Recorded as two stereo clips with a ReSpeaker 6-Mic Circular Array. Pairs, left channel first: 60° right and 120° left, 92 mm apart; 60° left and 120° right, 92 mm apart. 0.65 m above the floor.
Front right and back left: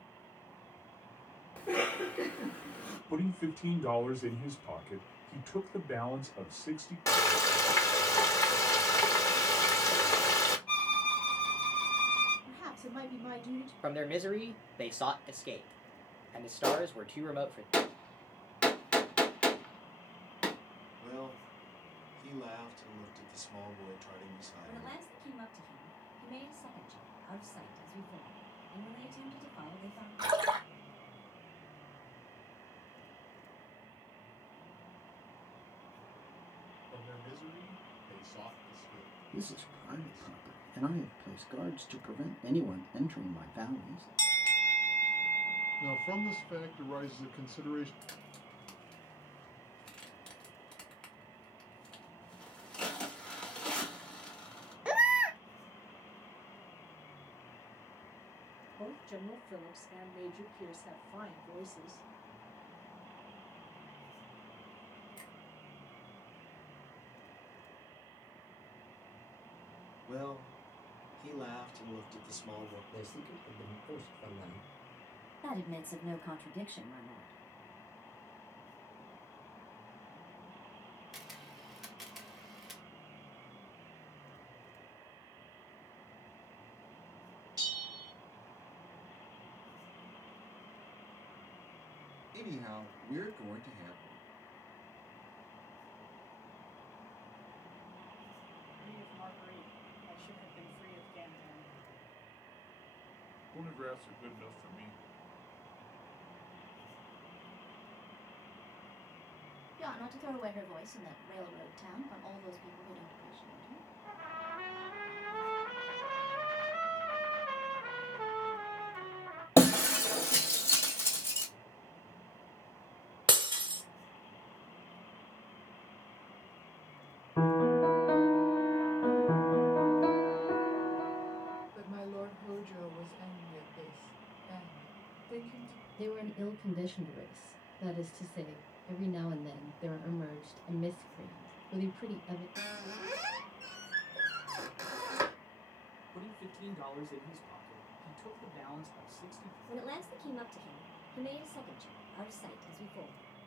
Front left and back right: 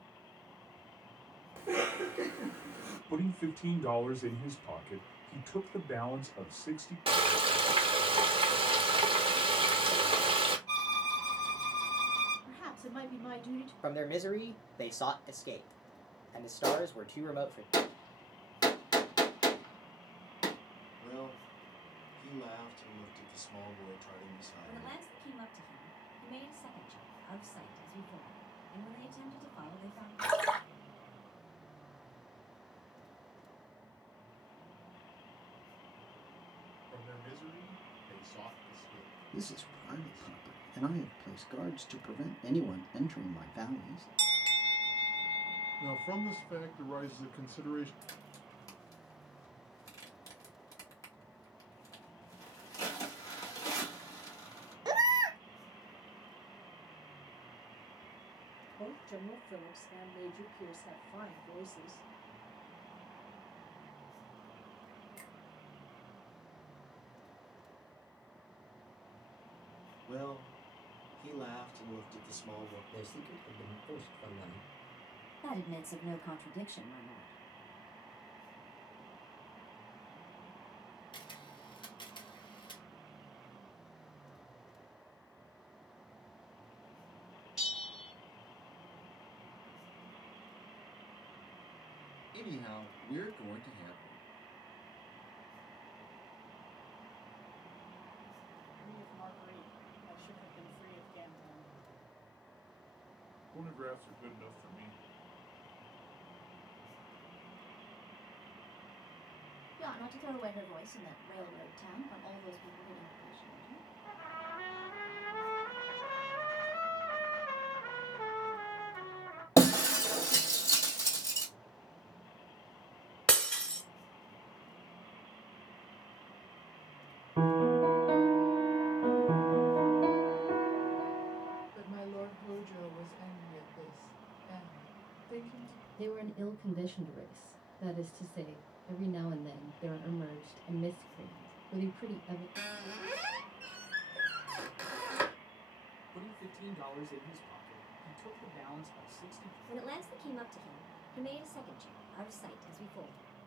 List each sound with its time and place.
1.6 s a cough: 105° right, 0.8 m
3.1 s a man speaking: straight ahead, 1.6 m
7.1 s frying: 115° right, 0.6 m
10.7 s a violin: 15° left, 1.6 m
12.5 s a woman speaking: 125° left, 1.3 m
13.8 s a man speaking: 50° left, 0.7 m
16.6 s a gunshot: 20° left, 0.9 m
21.0 s a man speaking: 35° left, 1.5 m
24.6 s a woman speaking: 5° right, 1.9 m
30.2 s a splash: 140° left, 0.7 m
36.9 s a man speaking: 20° right, 1.9 m
39.3 s a man speaking: 140° left, 0.5 m
44.2 s a bell: 100° right, 1.0 m
45.8 s a man speaking: 10° left, 0.7 m
48.0 s a crack: 20° left, 1.3 m
54.9 s a baby crying: 160° right, 0.5 m
58.8 s a woman speaking: 35° left, 1.6 m
65.2 s a finger snap: 35° right, 1.3 m
70.1 s a man speaking: 15° left, 1.1 m
72.9 s a man speaking: 10° right, 1.6 m
75.4 s a woman speaking: 5° left, 1.1 m
81.1 s a camera shutter: 30° left, 0.7 m
87.6 s a bell: 155° left, 0.7 m
92.3 s a man speaking: 70° left, 0.9 m
98.8 s a man speaking: 25° left, 1.9 m
103.5 s a man speaking: 155° right, 0.7 m
109.8 s a woman speaking: 35° left, 1.5 m
114.0 s a trumpet: 30° left, 1.4 m
119.6 s breaking glass: straight ahead, 1.6 m
123.3 s breaking glass: 140° left, 0.6 m
127.4 s a piano: 100° right, 1.0 m
131.8 s a woman speaking: 20° left, 1.6 m
136.0 s a woman speaking: 170° right, 0.9 m
142.6 s a squeak: 170° left, 0.7 m
146.1 s a man speaking: 80° right, 1.3 m
149.7 s a woman speaking: 30° right, 1.6 m